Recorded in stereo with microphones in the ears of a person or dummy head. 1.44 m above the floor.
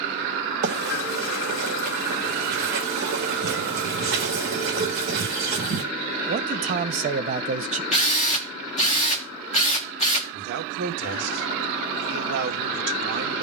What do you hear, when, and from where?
0.6 s a bird: 40° right (ahead or behind), 1.7 m
6.3 s a man speaking: 35° right (ahead or behind), 0.8 m
7.9 s a drill: 30° left (ahead or behind), 1.4 m
10.3 s a man speaking: 55° right (ahead or behind), 1.3 m